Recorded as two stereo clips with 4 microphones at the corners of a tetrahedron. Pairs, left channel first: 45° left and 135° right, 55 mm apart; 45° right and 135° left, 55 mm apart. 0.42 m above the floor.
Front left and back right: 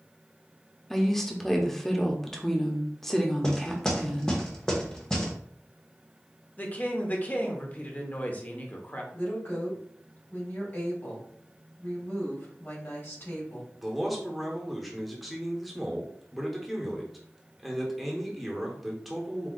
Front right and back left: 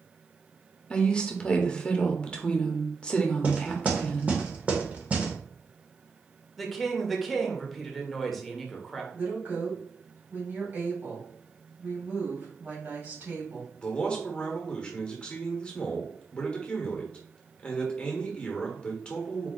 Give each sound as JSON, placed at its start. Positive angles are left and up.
{"t": 0.9, "sound": "a woman speaking", "azimuth_deg": -25, "distance_m": 0.7}
{"t": 3.4, "sound": "knocking", "azimuth_deg": 110, "distance_m": 1.0}
{"t": 6.6, "sound": "a woman speaking", "azimuth_deg": 35, "distance_m": 0.8}
{"t": 9.1, "sound": "a woman speaking", "azimuth_deg": 90, "distance_m": 1.8}
{"t": 13.8, "sound": "a man speaking", "azimuth_deg": -45, "distance_m": 1.1}